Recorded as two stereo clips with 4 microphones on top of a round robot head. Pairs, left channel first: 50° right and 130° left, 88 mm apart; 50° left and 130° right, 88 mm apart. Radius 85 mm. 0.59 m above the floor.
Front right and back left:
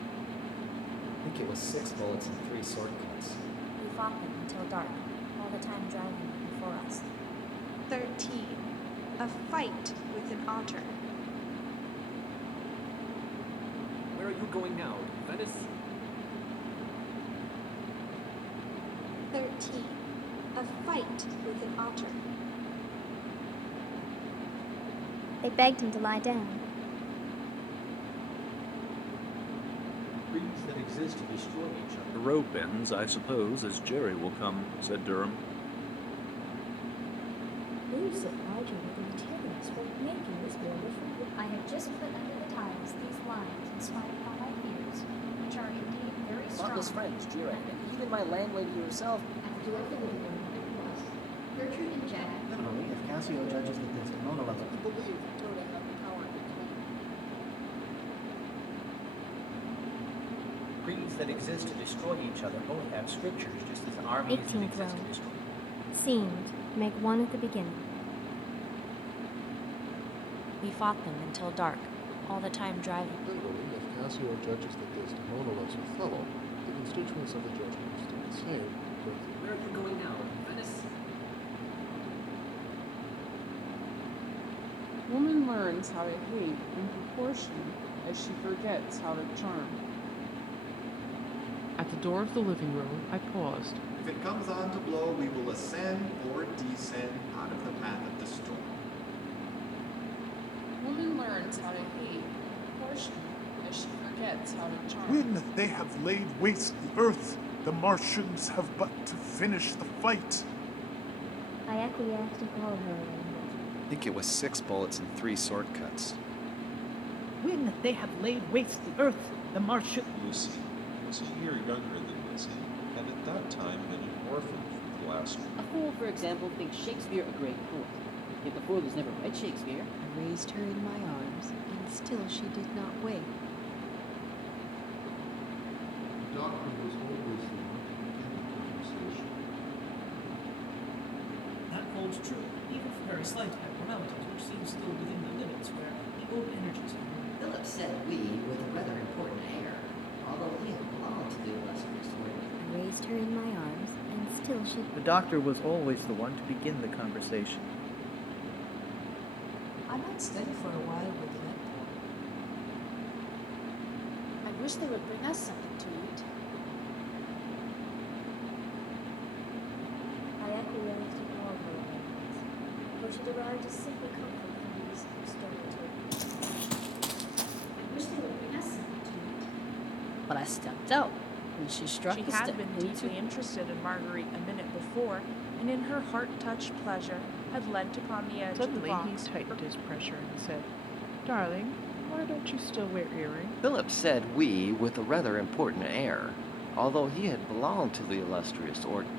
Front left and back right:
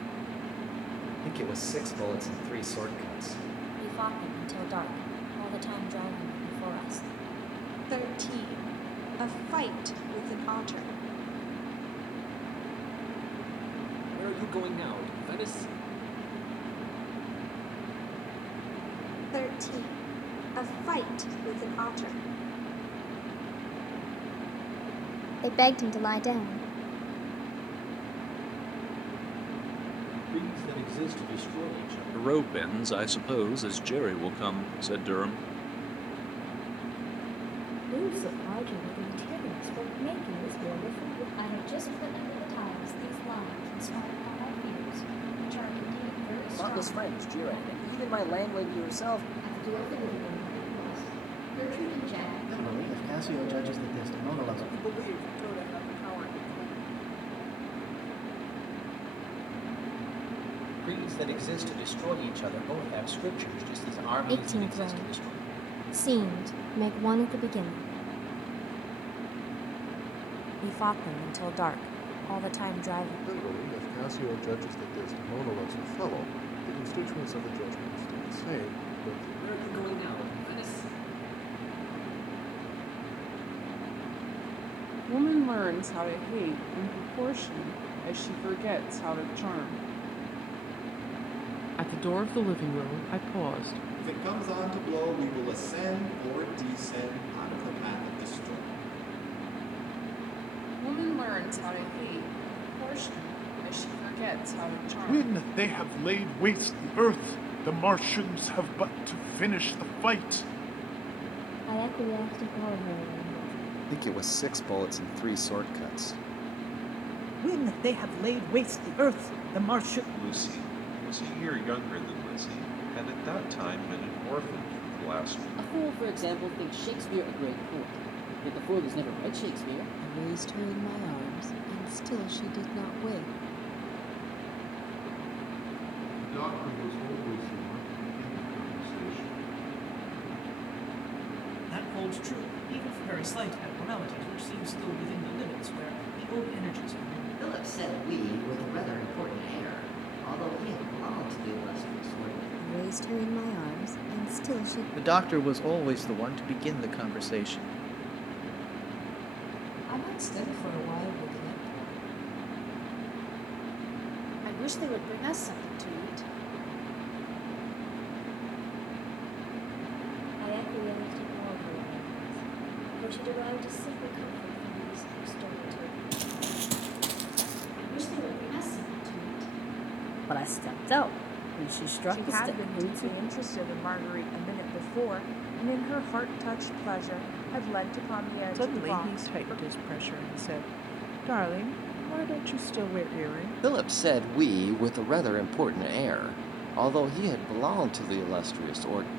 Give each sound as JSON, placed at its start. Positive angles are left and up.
{"t": 1.2, "sound": "a man speaking", "azimuth_deg": -35, "distance_m": 3.0}
{"t": 3.8, "sound": "a woman speaking", "azimuth_deg": -170, "distance_m": 3.0}
{"t": 7.9, "sound": "a woman speaking", "azimuth_deg": -150, "distance_m": 2.5}
{"t": 14.2, "sound": "a man speaking", "azimuth_deg": -160, "distance_m": 2.0}
{"t": 19.3, "sound": "a woman speaking", "azimuth_deg": 100, "distance_m": 2.5}
{"t": 25.4, "sound": "a woman speaking", "azimuth_deg": 80, "distance_m": 0.8}
{"t": 30.3, "sound": "a man speaking", "azimuth_deg": -100, "distance_m": 7.5}
{"t": 32.1, "sound": "a man speaking", "azimuth_deg": -30, "distance_m": 0.6}
{"t": 37.9, "sound": "a woman speaking", "azimuth_deg": 155, "distance_m": 3.5}
{"t": 41.4, "sound": "a woman speaking", "azimuth_deg": 5, "distance_m": 4.5}
{"t": 46.6, "sound": "a man speaking", "azimuth_deg": 90, "distance_m": 1.4}
{"t": 49.4, "sound": "a woman speaking", "azimuth_deg": -85, "distance_m": 8.5}
{"t": 52.5, "sound": "a man speaking", "azimuth_deg": -165, "distance_m": 4.0}
{"t": 54.7, "sound": "a woman speaking", "azimuth_deg": 110, "distance_m": 1.8}
{"t": 60.8, "sound": "a man speaking", "azimuth_deg": -165, "distance_m": 4.0}
{"t": 64.3, "sound": "a woman speaking", "azimuth_deg": -115, "distance_m": 0.8}
{"t": 70.6, "sound": "a woman speaking", "azimuth_deg": 25, "distance_m": 0.9}
{"t": 73.3, "sound": "a man speaking", "azimuth_deg": 105, "distance_m": 1.6}
{"t": 79.4, "sound": "a man speaking", "azimuth_deg": 0, "distance_m": 9.0}
{"t": 85.1, "sound": "a woman speaking", "azimuth_deg": 175, "distance_m": 0.9}
{"t": 91.8, "sound": "a woman speaking", "azimuth_deg": 80, "distance_m": 0.7}
{"t": 94.0, "sound": "a man speaking", "azimuth_deg": -130, "distance_m": 6.0}
{"t": 100.8, "sound": "a woman speaking", "azimuth_deg": 175, "distance_m": 4.0}
{"t": 105.1, "sound": "a man speaking", "azimuth_deg": -15, "distance_m": 1.1}
{"t": 111.7, "sound": "a woman speaking", "azimuth_deg": 50, "distance_m": 1.2}
{"t": 113.9, "sound": "a man speaking", "azimuth_deg": 35, "distance_m": 0.7}
{"t": 117.4, "sound": "a man speaking", "azimuth_deg": -165, "distance_m": 1.1}
{"t": 120.1, "sound": "a man speaking", "azimuth_deg": 155, "distance_m": 3.5}
{"t": 125.6, "sound": "a man speaking", "azimuth_deg": -155, "distance_m": 1.1}
{"t": 130.0, "sound": "a woman speaking", "azimuth_deg": 55, "distance_m": 0.9}
{"t": 136.2, "sound": "a man speaking", "azimuth_deg": -25, "distance_m": 5.5}
{"t": 141.7, "sound": "a man speaking", "azimuth_deg": -35, "distance_m": 4.5}
{"t": 147.4, "sound": "a woman speaking", "azimuth_deg": -30, "distance_m": 8.0}
{"t": 152.6, "sound": "a woman speaking", "azimuth_deg": 15, "distance_m": 0.7}
{"t": 154.9, "sound": "a man speaking", "azimuth_deg": -40, "distance_m": 1.0}
{"t": 159.9, "sound": "a woman speaking", "azimuth_deg": 5, "distance_m": 4.5}
{"t": 164.4, "sound": "a woman speaking", "azimuth_deg": -85, "distance_m": 2.0}
{"t": 170.4, "sound": "a woman speaking", "azimuth_deg": -110, "distance_m": 3.5}
{"t": 176.1, "sound": "running footsteps", "azimuth_deg": -95, "distance_m": 0.9}
{"t": 177.8, "sound": "a woman speaking", "azimuth_deg": -40, "distance_m": 8.0}
{"t": 180.3, "sound": "a man speaking", "azimuth_deg": 30, "distance_m": 0.7}
{"t": 182.1, "sound": "a woman speaking", "azimuth_deg": 40, "distance_m": 1.0}
{"t": 188.6, "sound": "a woman speaking", "azimuth_deg": -165, "distance_m": 0.7}
{"t": 193.6, "sound": "a woman speaking", "azimuth_deg": -120, "distance_m": 0.8}